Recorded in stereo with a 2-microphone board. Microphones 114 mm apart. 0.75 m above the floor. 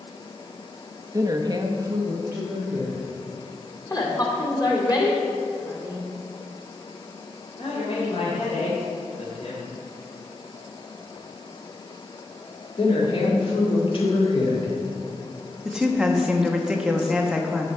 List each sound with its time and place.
1.1 s a woman speaking: 30° right (ahead or behind), 0.7 m; by 3.1 s 15° right (ahead or behind), 1.9 m
3.9 s a woman speaking: 35° left (ahead or behind), 2.5 m
7.6 s a man speaking: 60° left (ahead or behind), 2.5 m
12.8 s a woman speaking: 50° left (ahead or behind), 2.0 m
15.7 s a woman speaking: 5° right (ahead or behind), 0.9 m